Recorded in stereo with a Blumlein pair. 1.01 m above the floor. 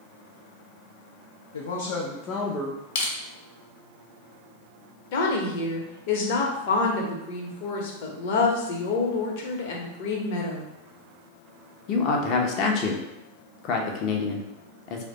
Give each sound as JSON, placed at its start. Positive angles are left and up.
{"t": 1.5, "sound": "a woman speaking", "azimuth_deg": 70, "distance_m": 0.5}
{"t": 3.0, "sound": "crushing", "azimuth_deg": 60, "distance_m": 0.9}
{"t": 5.1, "sound": "a woman speaking", "azimuth_deg": 50, "distance_m": 0.9}
{"t": 11.9, "sound": "a man speaking", "azimuth_deg": 40, "distance_m": 0.6}